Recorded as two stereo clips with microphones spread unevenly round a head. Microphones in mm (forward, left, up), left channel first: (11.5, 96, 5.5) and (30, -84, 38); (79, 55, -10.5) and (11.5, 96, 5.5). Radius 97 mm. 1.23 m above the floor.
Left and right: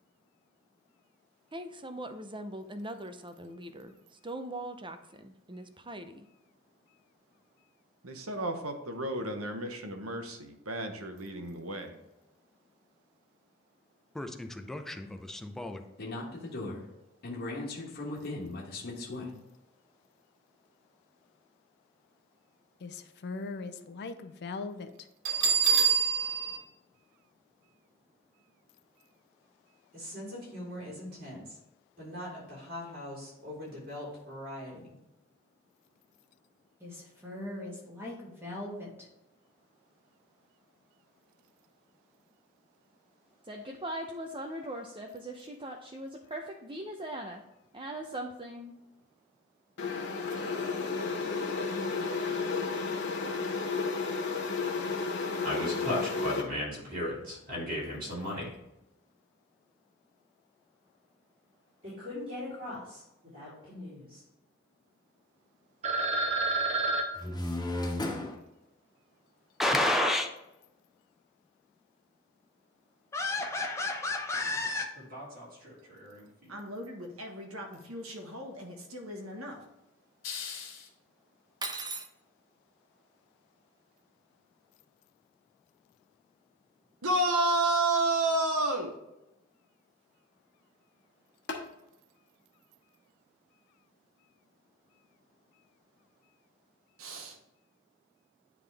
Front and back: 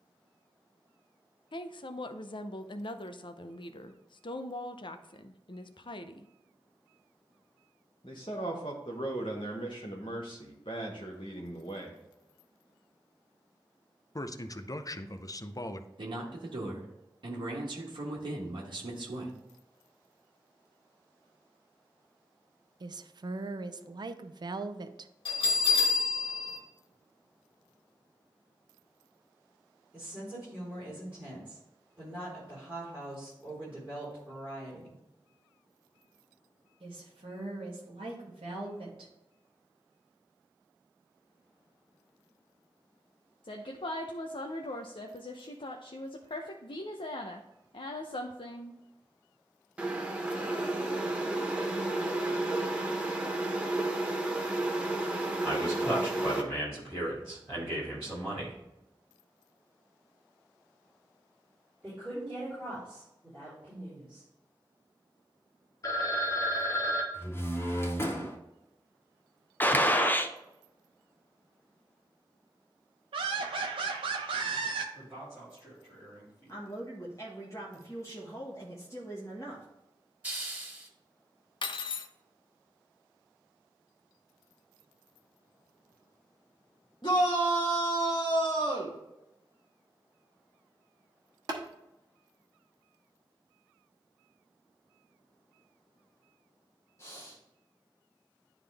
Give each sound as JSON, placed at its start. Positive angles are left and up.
{"t": 1.5, "sound": "a woman speaking", "azimuth_deg": -20, "distance_m": 0.6}
{"t": 8.0, "sound": "a man speaking", "azimuth_deg": -80, "distance_m": 0.9}
{"t": 14.2, "sound": "a man speaking", "azimuth_deg": 10, "distance_m": 0.6}
{"t": 16.0, "sound": "a man speaking", "azimuth_deg": 140, "distance_m": 1.2}
{"t": 22.8, "sound": "a woman speaking", "azimuth_deg": 115, "distance_m": 0.6}
{"t": 25.2, "sound": "a bell", "azimuth_deg": -65, "distance_m": 1.5}
{"t": 29.9, "sound": "a woman speaking", "azimuth_deg": -130, "distance_m": 3.5}
{"t": 36.8, "sound": "a woman speaking", "azimuth_deg": -165, "distance_m": 1.8}
{"t": 43.4, "sound": "a woman speaking", "azimuth_deg": -25, "distance_m": 0.5}
{"t": 49.8, "sound": "boiling", "azimuth_deg": 95, "distance_m": 1.1}
{"t": 55.4, "sound": "a man speaking", "azimuth_deg": -130, "distance_m": 3.0}
{"t": 61.8, "sound": "a woman speaking", "azimuth_deg": -130, "distance_m": 3.5}
{"t": 65.8, "sound": "a phone ringing", "azimuth_deg": -85, "distance_m": 0.6}
{"t": 67.1, "sound": "a door slam", "azimuth_deg": 25, "distance_m": 1.6}
{"t": 69.6, "sound": "a gunshot", "azimuth_deg": 15, "distance_m": 0.6}
{"t": 73.1, "sound": "laughter", "azimuth_deg": 170, "distance_m": 0.9}
{"t": 75.0, "sound": "a man speaking", "azimuth_deg": -130, "distance_m": 3.0}
{"t": 76.5, "sound": "a man speaking", "azimuth_deg": -100, "distance_m": 1.4}
{"t": 80.2, "sound": "a hiss", "azimuth_deg": 90, "distance_m": 1.8}
{"t": 81.6, "sound": "cutlery clinking", "azimuth_deg": -25, "distance_m": 0.5}
{"t": 87.0, "sound": "a shout", "azimuth_deg": -90, "distance_m": 0.7}
{"t": 91.5, "sound": "tapping", "azimuth_deg": 135, "distance_m": 1.1}
{"t": 97.0, "sound": "breathing", "azimuth_deg": -95, "distance_m": 0.8}